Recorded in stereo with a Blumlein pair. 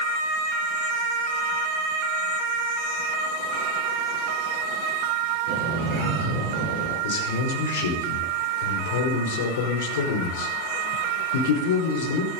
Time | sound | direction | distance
5.5 | a squeak | 45° right | 10 m
7.0 | a man speaking | 55° left | 4.5 m